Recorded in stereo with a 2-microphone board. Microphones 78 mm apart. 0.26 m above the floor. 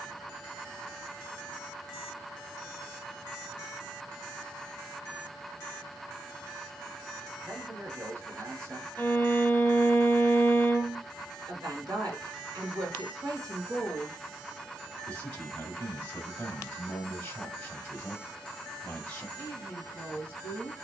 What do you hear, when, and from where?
7.4 s a man speaking: 40° right (ahead or behind), 1.5 m
9.0 s a violin: 30° left (ahead or behind), 0.7 m
11.5 s a woman speaking: 60° right (ahead or behind), 2.5 m
15.1 s a man speaking: 20° left (ahead or behind), 1.2 m
19.4 s a woman speaking: 30° right (ahead or behind), 2 m